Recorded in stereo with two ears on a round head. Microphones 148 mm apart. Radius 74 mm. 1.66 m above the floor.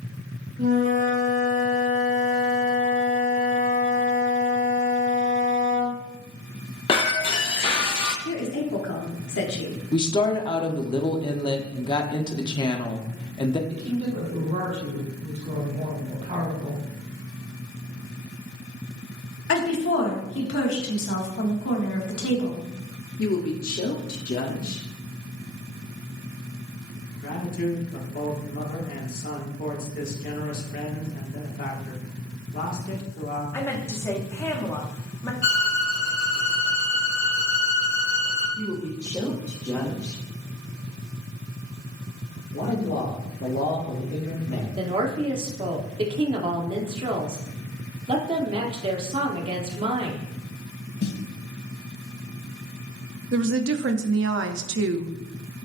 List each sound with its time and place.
0.6 s a flute: 45° right (ahead or behind), 1.3 m
6.9 s breaking glass: 30° left (ahead or behind), 1.0 m
8.2 s a woman speaking: 70° left (ahead or behind), 1.1 m
9.9 s a woman speaking: 25° left (ahead or behind), 0.9 m
13.7 s a woman speaking: 40° right (ahead or behind), 3.5 m
19.5 s a woman speaking: 75° left (ahead or behind), 2.0 m
23.2 s a woman speaking: 55° left (ahead or behind), 0.9 m
27.1 s a man speaking: 55° left (ahead or behind), 1.8 m
33.5 s a woman speaking: 15° left (ahead or behind), 1.5 m
35.4 s a violin: 50° left (ahead or behind), 2 m
38.6 s a woman speaking: 10° left (ahead or behind), 1.2 m
42.5 s a man speaking: 55° left (ahead or behind), 2.5 m
44.8 s a woman speaking: 30° right (ahead or behind), 1.2 m
51.0 s a snare drum: 65° left (ahead or behind), 0.6 m
53.3 s a woman speaking: 80° right, 0.6 m